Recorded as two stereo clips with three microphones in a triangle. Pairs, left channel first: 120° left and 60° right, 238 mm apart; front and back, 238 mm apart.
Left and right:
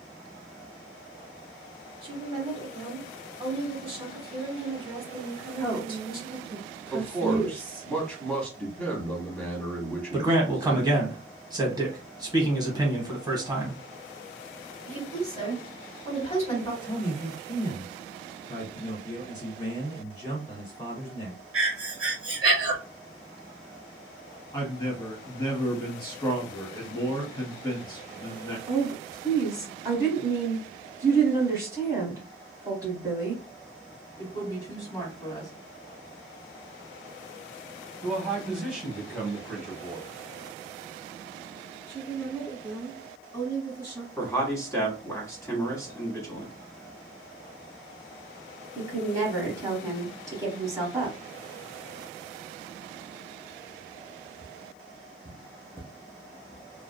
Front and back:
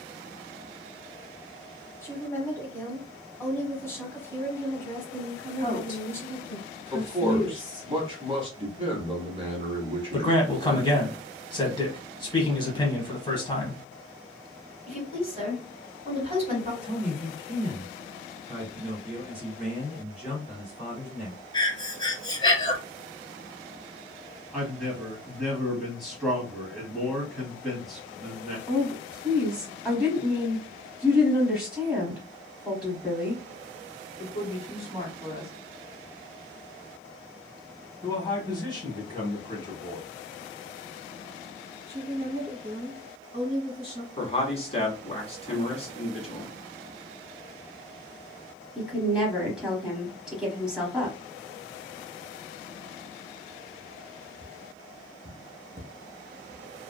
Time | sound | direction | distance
2.0 | a woman speaking | 65° right | 1.1 m
5.6 | a woman speaking | 150° left | 1.3 m
6.9 | a man speaking | 165° right | 1.0 m
10.1 | a man speaking | 25° right | 1.0 m
14.9 | a woman speaking | 145° left | 1.8 m
16.8 | a man speaking | 100° left | 1.9 m
21.5 | breathing | 75° right | 0.6 m
24.5 | a man speaking | 90° left | 1.0 m
28.7 | a woman speaking | 105° right | 1.0 m
34.2 | a woman speaking | 165° left | 1.6 m
38.0 | a man speaking | 20° left | 1.0 m
41.9 | a woman speaking | straight behind | 1.2 m
44.2 | a man speaking | 50° left | 1.3 m
48.8 | a woman speaking | 100° right | 1.0 m
54.4 | tapping | 155° right | 0.6 m